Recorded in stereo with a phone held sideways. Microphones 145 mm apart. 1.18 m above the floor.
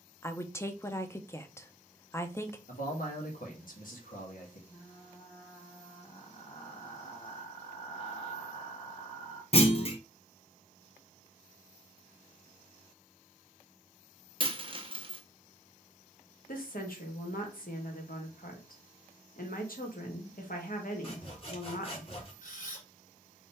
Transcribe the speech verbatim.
I would take what I could get. I think... Of all my own acquaintance, Missus Crawley, I think... This century will not see another Bonaparte, and my children, if I have any, will not.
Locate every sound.
0.2 s a woman speaking: 20° left (ahead or behind), 0.6 m
2.7 s a man speaking: 75° left (ahead or behind), 1.6 m
4.7 s frying: 40° left (ahead or behind), 1.6 m
9.5 s a clunk: 45° left (ahead or behind), 1.0 m
14.4 s a dropped coin: 35° right (ahead or behind), 0.8 m
16.5 s a woman speaking: 80° left, 1.5 m
21.0 s sawing: 40° left (ahead or behind), 2 m
22.4 s a camera shutter: 65° left (ahead or behind), 2.5 m